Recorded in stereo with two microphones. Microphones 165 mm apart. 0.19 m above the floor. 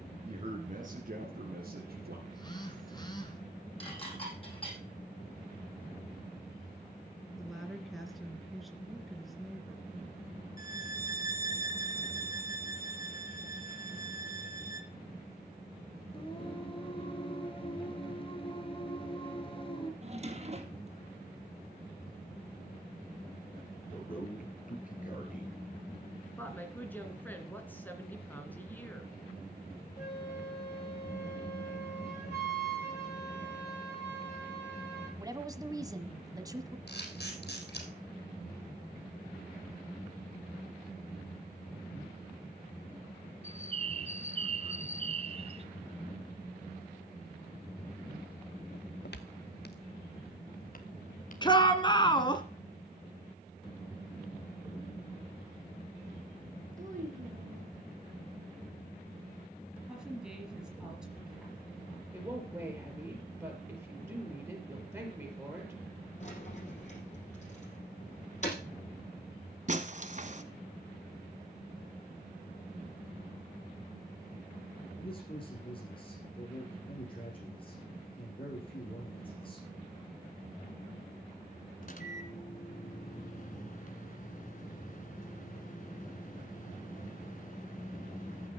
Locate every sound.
0.2 s a man speaking: 40° right (ahead or behind), 2.5 m; by 2.2 s 65° right (ahead or behind), 3 m
2.3 s a phone buzzing: 25° left (ahead or behind), 2 m
3.8 s dishes clattering: 35° left (ahead or behind), 5 m
7.4 s a woman speaking: centre (ahead or behind), 2.5 m
10.6 s a violin: 55° left (ahead or behind), 1.4 m
16.1 s singing: 30° left (ahead or behind), 1.7 m
20.0 s a drawer: 40° right (ahead or behind), 2 m
23.9 s a man speaking: 50° left (ahead or behind), 4 m
26.4 s a woman speaking: 10° left (ahead or behind), 2.5 m
30.0 s a flute: 45° left (ahead or behind), 7 m
35.2 s a woman speaking: 20° right (ahead or behind), 1.2 m
36.9 s a camera shutter: 75° left (ahead or behind), 4 m
43.4 s a bird: 35° right (ahead or behind), 0.5 m
48.7 s footsteps: 75° left (ahead or behind), 1.0 m; by 52.4 s 45° left (ahead or behind), 3 m
51.4 s a shout: 25° left (ahead or behind), 1.7 m
56.8 s a child speaking: 50° right (ahead or behind), 4 m
59.9 s a woman speaking: centre (ahead or behind), 3.5 m
62.1 s a woman speaking: 15° right (ahead or behind), 5 m
66.2 s keys jangling: 45° left (ahead or behind), 5.5 m
69.7 s breaking glass: 45° right (ahead or behind), 1.0 m
75.0 s a man speaking: 30° left (ahead or behind), 7.5 m
81.8 s a microwave: 55° left (ahead or behind), 1.5 m